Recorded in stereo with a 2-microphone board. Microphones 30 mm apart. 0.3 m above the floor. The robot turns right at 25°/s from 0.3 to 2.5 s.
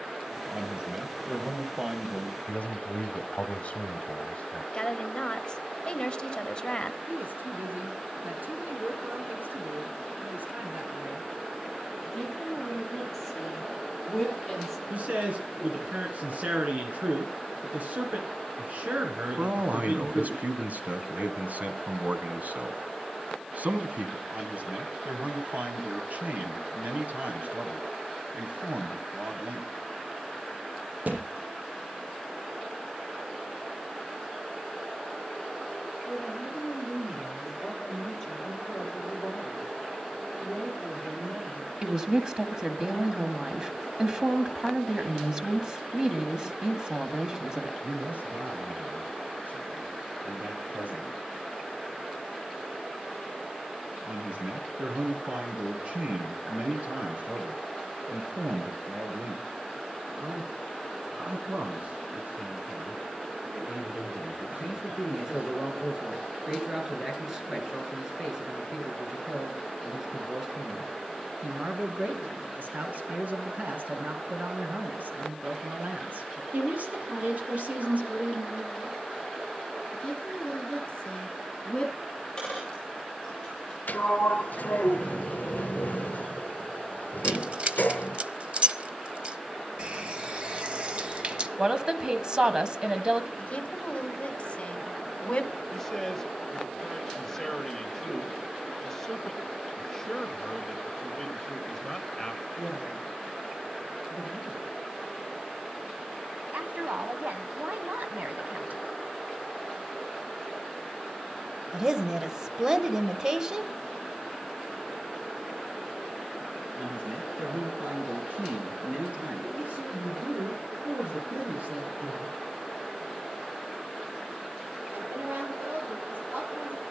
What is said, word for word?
On his neck, were little fine gold. He doesn't believe that public swimming pools are... Gathered in knots, they nursed each other's wrath. He was too busy, had too many worthwhile things to do, and his time got in the way. Give him a little sea. With, and he says, with apparent sincerity and truth, that the serpent assured her... For all I know, this Cuban stuff may have been sent from Morgan himself. Some of the people on his neck, there hung a fine gold chain, many times doubled, and formed with broad length. It was mixed up with their daily home life and formed part of their amusements, meetings, and celebrations of it. You must die, and that present. On his neck there hung a fine gold chain, many times doubled, and formed with broad length. I, I promise, it said Father. Very aged individual. James Ruthenius has a long foresight. Great drops of acrid sweat dropped from his face upon the papers which he held in his convulsed hand. He marveled greatly that the stout spears of the past had not put on their harness and broken a lance. They reached the cottage where Susan's brooding lay. Give him a little bit see. Whip. Bronco. One of them paid sawdust in a delicate... Give him a little bit see. Whip. He says, with apparent sincerity and truth, the serpent assured her that the forbidden fruit was not apple. Well, but how? After all, again, why not marry the Countess? But isn't it a splendid imitation? On his neck there hung a fine gold chain, many times. You certainly do. More's the pity, Saint Kid. I've been around the world with these all kinds of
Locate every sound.
0.5 s a man speaking: 70° right, 1.5 m; by 2.4 s 20° right, 1.5 m
2.5 s a man speaking: 50° left (ahead or behind), 1.3 m
4.7 s a woman speaking: 35° left (ahead or behind), 1.0 m
7.1 s a woman speaking: 70° right (ahead or behind), 3.5 m
12.0 s a woman speaking: 5° left (ahead or behind), 7.5 m
14.9 s a man speaking: 55° right (ahead or behind), 3 m
19.4 s a man speaking: 60° right (ahead or behind), 2.0 m
24.3 s a man speaking: 55° right (ahead or behind), 2.5 m
31.1 s a thud: 65° right (ahead or behind), 5 m
36.1 s a woman speaking: 5° left (ahead or behind), 8.5 m
41.8 s a woman speaking: 25° right (ahead or behind), 1.9 m
47.8 s a man speaking: 70° right (ahead or behind), 8 m
54.0 s a man speaking: 60° right (ahead or behind), 3.5 m
60.2 s a man speaking: 55° right (ahead or behind), 3 m
64.5 s a man speaking: 20° right (ahead or behind), 5.5 m
71.4 s a man speaking: 60° right (ahead or behind), 3.5 m
76.5 s a woman speaking: 50° right (ahead or behind), 6 m
79.9 s a woman speaking: 35° left (ahead or behind), 4 m
82.1 s a dropped coin: 20° left (ahead or behind), 8 m
83.9 s a sliding door: 60° left (ahead or behind), 1.3 m
87.2 s keys jangling: 40° right (ahead or behind), 1.0 m
89.8 s a running tap: 35° right (ahead or behind), 1.1 m
91.6 s a woman speaking: 30° right (ahead or behind), 1.4 m
93.4 s a woman speaking: 40° left (ahead or behind), 1.4 m
95.7 s a man speaking: 15° left (ahead or behind), 1.1 m
102.6 s a woman speaking: 20° right (ahead or behind), 4 m
106.5 s a woman speaking: 60° right (ahead or behind), 1.7 m
111.7 s a woman speaking: 20° right (ahead or behind), 1.0 m
116.7 s a man speaking: 65° right (ahead or behind), 4 m
119.5 s a man speaking: 50° right (ahead or behind), 6 m
124.9 s a woman speaking: 65° right (ahead or behind), 6.5 m